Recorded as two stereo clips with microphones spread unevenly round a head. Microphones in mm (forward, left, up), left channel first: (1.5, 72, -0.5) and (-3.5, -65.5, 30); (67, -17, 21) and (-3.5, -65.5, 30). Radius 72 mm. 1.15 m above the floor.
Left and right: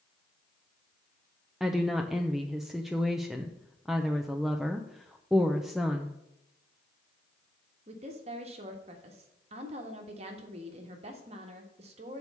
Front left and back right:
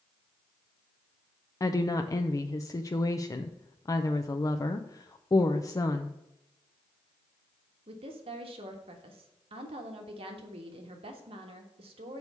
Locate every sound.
1.6 s a woman speaking: 5° left, 0.5 m
7.9 s a woman speaking: 140° right, 1.5 m